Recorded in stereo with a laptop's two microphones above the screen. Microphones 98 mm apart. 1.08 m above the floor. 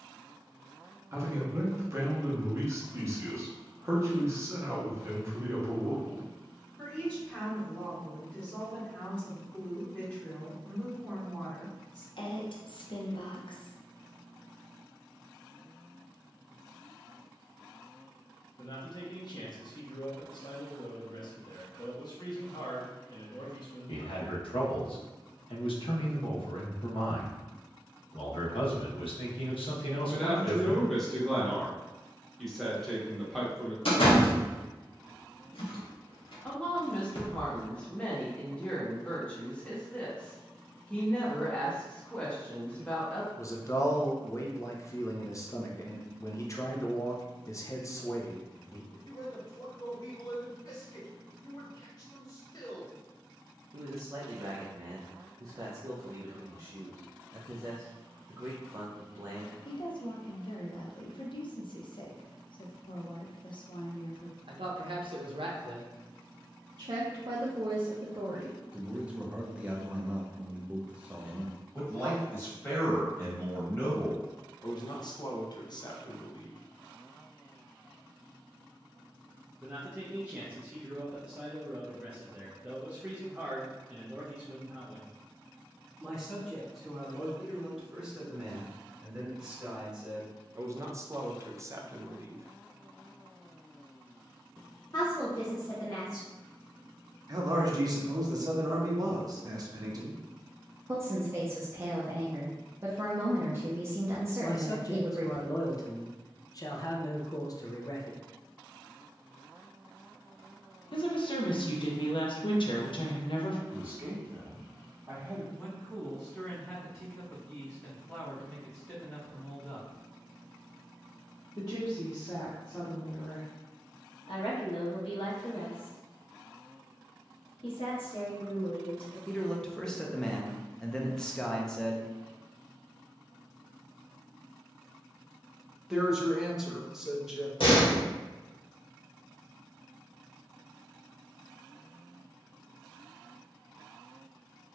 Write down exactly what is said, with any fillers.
Having a many family marine species, Hercules set out with him for the upper world. For each pound of logwood, dissolve an ounce of blue vitriol in lukewarm water. Edit Spinbox. But not to take any chances, he drew up at the side of the road and rested there. Though it was freezing hard, and a northeast wind. He had her troubles, and was turning them over in her mind, while her husband was thinking of something else. Good afternoon, Mister Glennar, he said, taking the pipe from his... Among Mister Harmon's many endearing virtues is this: he never asks questions about other... There was a dull, weight-like feeling in his stomach, and when he tried to walk, his head swayed. He... If you had to pluck those people in a biscuit, you would catch them still. He was a slightly ragged man who spat skillfully between his shoes, and possessed a great fund of bland... He does want him very badly, for decency's sake, said the poor wife, her swine near her. I thought perhaps it was Ratcliffe. Checked by the voice of authority. The words were hardly out of my mouth when we both saw them. But life is fairer and more noble. I was not slow to accept or believe. But not to take any chances, he drew up at the side of the road and rested there, though it was freezing hard and a northeast wind howling. My subject, whom I loved dear, loved first at the man, and then at the sky, said, I was not slow to accept or believe. Household business, said the master. How large do you suppose the Southern Army was? Asked Pennington. Coulson's face was pale with anger, but for a moment or two he seemed uncertain whether he would... My subjects who are loyal to me shall have no cause to regret it. Is of a service you did me last winter, which I have never... You escaped, then? I had... When cool, stir in half a teacup of yeast and flour to make it stiff enough to mold up. The gypsies sat suddenly erect. I reckon those will be like the rest. He sat staring gloomily into the... Peter looked first at the man, and then at the sky, and said... There's your answer, said Jim.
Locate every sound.
1.1 s a man speaking: 30° right (ahead or behind), 0.7 m
6.8 s a woman speaking: 15° left (ahead or behind), 1.8 m
12.2 s a woman speaking: 65° left (ahead or behind), 0.6 m
18.6 s a man speaking: 50° left (ahead or behind), 0.8 m
23.9 s a man speaking: 75° left (ahead or behind), 0.9 m
30.1 s a man speaking: 5° left (ahead or behind), 0.7 m
33.9 s a door slam: 80° left, 0.9 m
36.4 s a woman speaking: 15° left (ahead or behind), 0.6 m
43.4 s a man speaking: 35° left (ahead or behind), 0.7 m
48.9 s a man speaking: 45° left (ahead or behind), 1.5 m
53.7 s a man speaking: 35° right (ahead or behind), 0.5 m
59.6 s a woman speaking: 60° left (ahead or behind), 0.6 m
64.5 s a man speaking: 70° right (ahead or behind), 0.8 m
66.8 s a woman speaking: 50° right (ahead or behind), 0.5 m
68.7 s a man speaking: 15° right (ahead or behind), 0.7 m
71.8 s a man speaking: 25° left (ahead or behind), 0.9 m
74.6 s a man speaking: 50° left (ahead or behind), 0.6 m
79.6 s a man speaking: 15° right (ahead or behind), 0.7 m
86.0 s a man speaking: 5° right (ahead or behind), 1.9 m
87.4 s a man speaking: 5° right (ahead or behind), 1.7 m
90.5 s a man speaking: 35° right (ahead or behind), 0.5 m
94.9 s a woman speaking: 40° left (ahead or behind), 0.7 m
97.3 s a man speaking: 45° right (ahead or behind), 0.8 m
100.9 s a woman speaking: 25° right (ahead or behind), 0.6 m
104.4 s a man speaking: 40° left (ahead or behind), 0.6 m
110.9 s a woman speaking: 65° left (ahead or behind), 0.7 m
113.7 s a man speaking: 20° right (ahead or behind), 1.5 m
115.6 s a man speaking: centre (ahead or behind), 1.9 m
121.6 s a woman speaking: 55° left (ahead or behind), 0.6 m
124.3 s a woman speaking: 75° left (ahead or behind), 1.1 m
129.3 s a man speaking: 10° left (ahead or behind), 0.6 m
135.9 s a woman speaking: 5° right (ahead or behind), 0.9 m
137.6 s a door slam: 75° left (ahead or behind), 1.0 m